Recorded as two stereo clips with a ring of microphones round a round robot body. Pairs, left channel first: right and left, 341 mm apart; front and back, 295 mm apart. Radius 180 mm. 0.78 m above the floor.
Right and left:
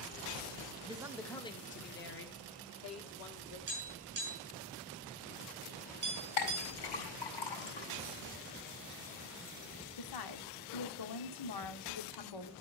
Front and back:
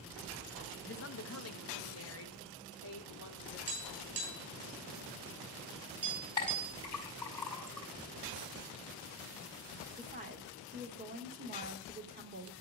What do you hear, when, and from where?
0.9 s a woman speaking: 20° left, 1.1 m; by 3.6 s 50° right, 3 m
3.7 s tapping: 150° left, 7 m
6.4 s a clink: 80° right, 4.5 m
10.0 s a woman speaking: 110° right, 1.8 m